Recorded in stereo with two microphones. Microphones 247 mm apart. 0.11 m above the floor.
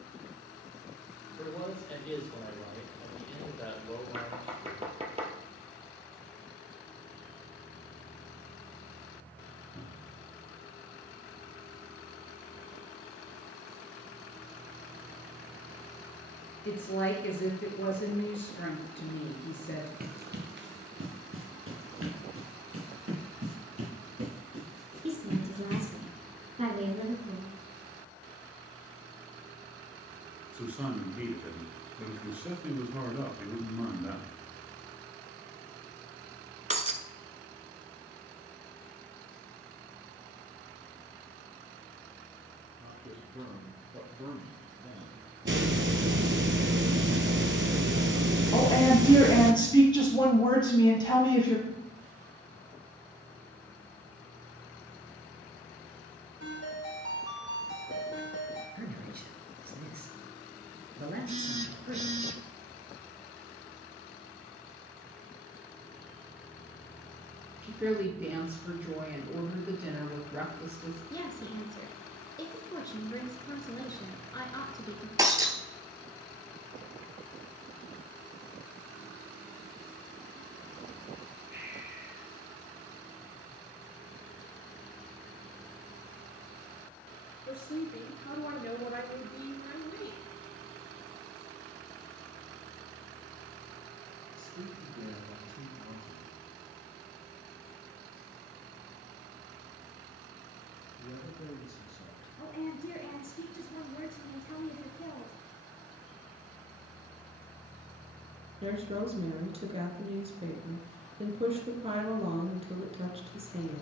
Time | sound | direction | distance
1.4 | a man speaking | 5° left (ahead or behind) | 3.5 m
4.1 | knocking | 25° right (ahead or behind) | 1.6 m
9.8 | a cupboard door | 15° left (ahead or behind) | 1.9 m
16.6 | a woman speaking | 50° left (ahead or behind) | 2.5 m
20.0 | running footsteps | 35° right (ahead or behind) | 1.2 m
25.0 | a woman speaking | 30° right (ahead or behind) | 1.4 m
30.5 | a man speaking | 5° right (ahead or behind) | 1.6 m
36.7 | breaking glass | 30° right (ahead or behind) | 0.7 m
42.8 | a man speaking | 20° right (ahead or behind) | 1.6 m
45.5 | a hiss | 50° right (ahead or behind) | 0.8 m
48.5 | a woman speaking | 15° left (ahead or behind) | 3 m
56.4 | a ringtone | 75° left (ahead or behind) | 3 m
58.8 | a man speaking | 40° right (ahead or behind) | 1.5 m
61.3 | a phone buzzing | 30° right (ahead or behind) | 0.6 m
67.6 | a woman speaking | 5° right (ahead or behind) | 3 m
71.1 | a woman speaking | 15° left (ahead or behind) | 1.4 m
75.2 | breaking glass | 15° right (ahead or behind) | 1.0 m
81.5 | breathing | 45° right (ahead or behind) | 1.6 m
87.5 | a woman speaking | 40° left (ahead or behind) | 1.9 m
94.4 | a man speaking | 55° right (ahead or behind) | 4 m
101.0 | a man speaking | 25° left (ahead or behind) | 2 m
102.4 | a woman speaking | 35° left (ahead or behind) | 1.4 m
108.6 | a woman speaking | 25° right (ahead or behind) | 1.7 m